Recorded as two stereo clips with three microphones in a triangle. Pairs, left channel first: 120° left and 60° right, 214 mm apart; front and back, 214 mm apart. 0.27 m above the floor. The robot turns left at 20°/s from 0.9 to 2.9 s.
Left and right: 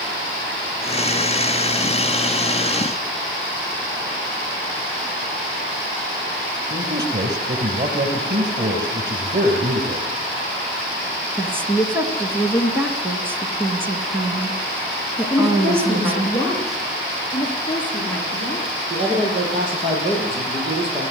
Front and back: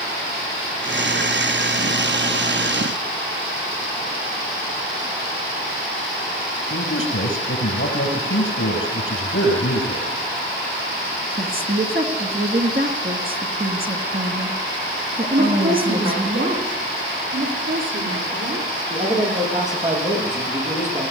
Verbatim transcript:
In this place, they can walk out in huge forest, which is very beautiful. That's the effect of living backwards, the Queen said kindly. The almost like that. And of course you like that. The evidence will classify words if you use that.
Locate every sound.
6.7 s a man speaking: 25° right, 6 m
11.4 s a woman speaking: 140° right, 3 m
15.3 s a woman speaking: 150° right, 10 m
17.3 s a woman speaking: 160° right, 6 m
18.9 s a man speaking: 125° right, 9.5 m